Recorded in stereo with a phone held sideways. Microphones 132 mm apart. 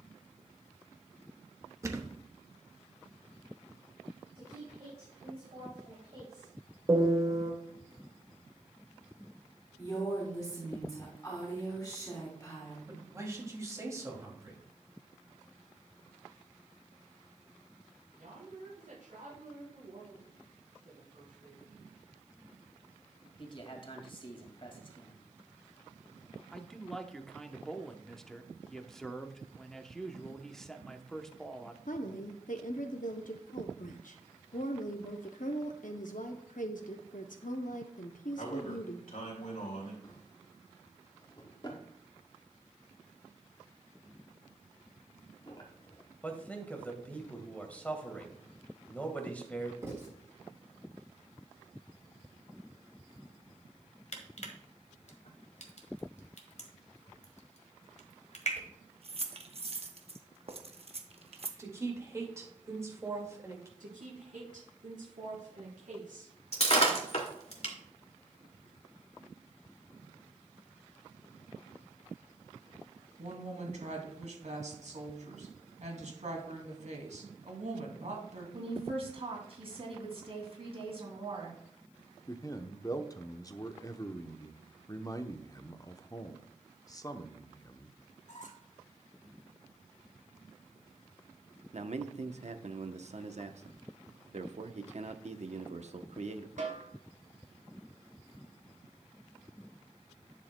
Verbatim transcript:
keep it in small for a case. You're listening to Audio Shagpile. Why should you say so, Humphrey? Yonder, the traveler of the world, said the first lady. Think you have time to seize and press his hand? I do like your kind of bowling, mister, he observed, when, as usual, he sent my first ball out. Finally, they entered the village of Cold Branch. Warmly, both the colonel and his wife praised it for its homelike and peaceful However, beauty. Time went on. But think of the people who are suffering. Nobody spared. To keep hate henceforth in a to keep hate henceforth in a case. One woman tried to push past the soldiers and to strike her in the face. A woman, not their... When he first talked, he said he would stay three days or more. To him, bell tones were ever ringing, reminding him of home, summoning him. Now many things happen when the sun is absent. Therefore, he cannot be the universal creator.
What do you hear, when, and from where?
1.8 s a thud: 20° right (ahead or behind), 0.9 m
4.3 s a woman speaking: 50° right (ahead or behind), 3 m
6.9 s a piano: 25° right (ahead or behind), 1.2 m
9.8 s a woman speaking: 20° left (ahead or behind), 3 m
12.9 s a man speaking: 25° right (ahead or behind), 2.5 m
18.2 s a woman speaking: 70° right (ahead or behind), 4 m
23.4 s a man speaking: 40° left (ahead or behind), 2 m
26.5 s a man speaking: 5° left (ahead or behind), 0.8 m
31.9 s a woman speaking: 80° left, 0.6 m
38.4 s a man speaking: 80° left, 2 m
40.0 s a drawer: 35° left (ahead or behind), 1.9 m
46.2 s a man speaking: 10° left (ahead or behind), 1.5 m
49.8 s writing: 20° right (ahead or behind), 4.5 m
54.1 s crushing: 60° left (ahead or behind), 1.5 m
58.6 s keys jangling: 50° right (ahead or behind), 1.0 m
61.6 s a woman speaking: 20° right (ahead or behind), 2.0 m
63.8 s a woman speaking: 80° right, 4 m
66.5 s breaking glass: 50° left (ahead or behind), 2 m
73.2 s a woman speaking: 60° right (ahead or behind), 2.5 m
78.5 s a woman speaking: 45° right (ahead or behind), 2.5 m
82.3 s a man speaking: 25° left (ahead or behind), 0.8 m
88.3 s a squeak: 70° left (ahead or behind), 1.3 m
91.7 s a man speaking: 60° right (ahead or behind), 0.8 m
96.6 s a snare drum: 70° right (ahead or behind), 2.5 m